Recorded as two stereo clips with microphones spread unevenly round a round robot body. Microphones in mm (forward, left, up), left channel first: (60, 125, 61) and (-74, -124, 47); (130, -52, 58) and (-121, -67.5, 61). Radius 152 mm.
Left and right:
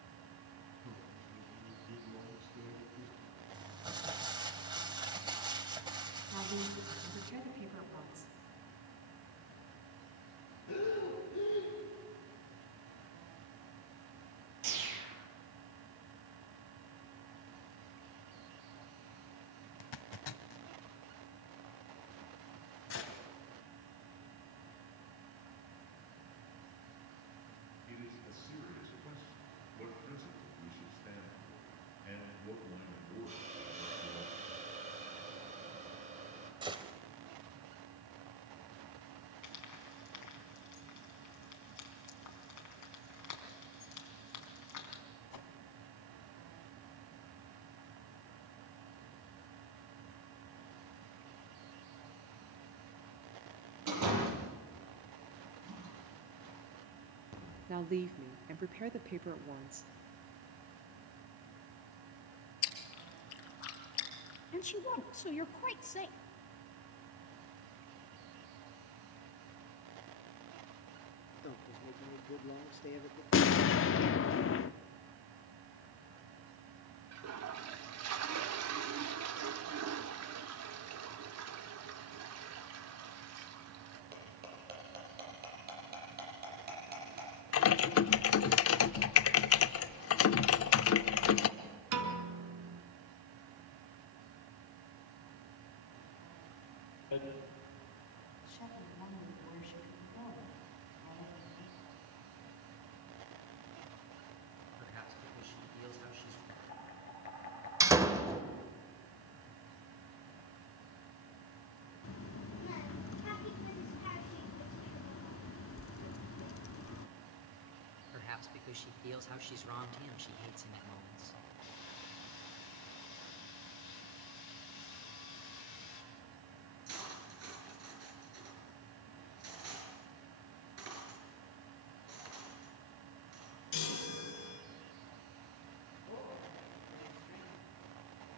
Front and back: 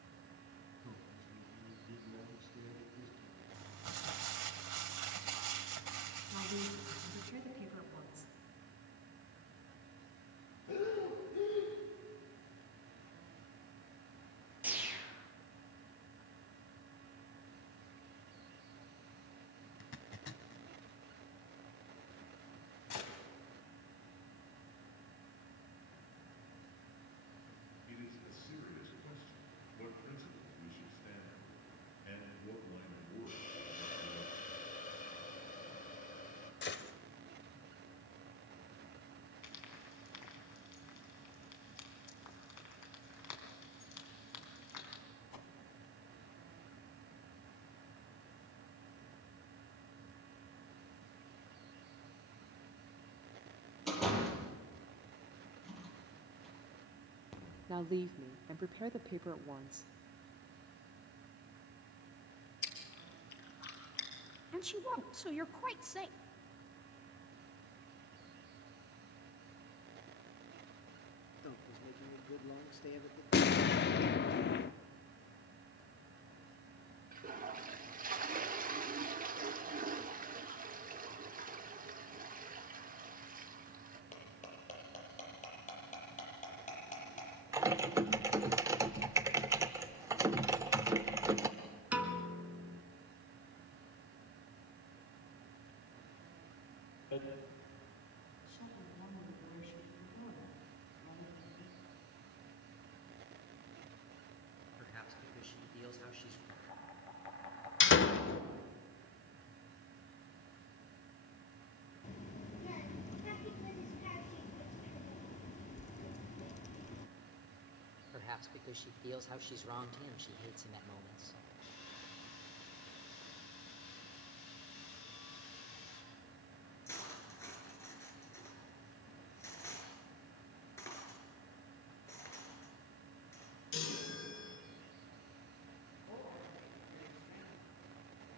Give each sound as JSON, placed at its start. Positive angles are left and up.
{"t": 0.8, "sound": "a man speaking", "azimuth_deg": -100, "distance_m": 5.0}
{"t": 3.5, "sound": "crumpling", "azimuth_deg": 165, "distance_m": 1.1}
{"t": 6.3, "sound": "a woman speaking", "azimuth_deg": -130, "distance_m": 6.0}
{"t": 10.7, "sound": "breathing", "azimuth_deg": 15, "distance_m": 8.5}
{"t": 14.6, "sound": "a whoosh", "azimuth_deg": -95, "distance_m": 4.5}
{"t": 19.8, "sound": "a zipper", "azimuth_deg": 60, "distance_m": 0.8}
{"t": 22.9, "sound": "a gunshot", "azimuth_deg": 15, "distance_m": 3.0}
{"t": 27.9, "sound": "a man speaking", "azimuth_deg": -55, "distance_m": 9.0}
{"t": 33.3, "sound": "a hiss", "azimuth_deg": -55, "distance_m": 3.5}
{"t": 36.6, "sound": "a gunshot", "azimuth_deg": -45, "distance_m": 1.6}
{"t": 39.4, "sound": "frying", "azimuth_deg": 30, "distance_m": 4.0}
{"t": 45.3, "sound": "a whoosh", "azimuth_deg": 35, "distance_m": 1.8}
{"t": 53.9, "sound": "a door slam", "azimuth_deg": -85, "distance_m": 9.0}
{"t": 57.7, "sound": "a woman speaking", "azimuth_deg": -115, "distance_m": 0.7}
{"t": 62.6, "sound": "chewing", "azimuth_deg": 60, "distance_m": 2.0}
{"t": 64.5, "sound": "a woman speaking", "azimuth_deg": 95, "distance_m": 1.2}
{"t": 71.4, "sound": "a man speaking", "azimuth_deg": 15, "distance_m": 1.1}
{"t": 73.3, "sound": "an explosion", "azimuth_deg": 30, "distance_m": 0.6}
{"t": 77.1, "sound": "a toilet flushing", "azimuth_deg": -125, "distance_m": 1.2}
{"t": 84.1, "sound": "cutlery clinking", "azimuth_deg": -60, "distance_m": 10.0}
{"t": 87.5, "sound": "typing on a keyboard", "azimuth_deg": 105, "distance_m": 0.7}
{"t": 91.9, "sound": "a piano", "azimuth_deg": -90, "distance_m": 2.5}
{"t": 97.1, "sound": "hammering", "azimuth_deg": 30, "distance_m": 8.5}
{"t": 98.4, "sound": "a woman speaking", "azimuth_deg": 55, "distance_m": 6.0}
{"t": 104.8, "sound": "a man speaking", "azimuth_deg": -85, "distance_m": 5.5}
{"t": 106.5, "sound": "knocking", "azimuth_deg": -5, "distance_m": 7.0}
{"t": 107.8, "sound": "a door slam", "azimuth_deg": -40, "distance_m": 1.3}
{"t": 112.0, "sound": "a child speaking", "azimuth_deg": 50, "distance_m": 1.1}
{"t": 118.1, "sound": "a man speaking", "azimuth_deg": -105, "distance_m": 1.6}
{"t": 121.6, "sound": "sawing", "azimuth_deg": 30, "distance_m": 6.0}
{"t": 126.9, "sound": "cutlery clinking", "azimuth_deg": -75, "distance_m": 6.5}
{"t": 133.7, "sound": "a chime", "azimuth_deg": 35, "distance_m": 5.5}
{"t": 136.1, "sound": "a woman speaking", "azimuth_deg": 0, "distance_m": 9.0}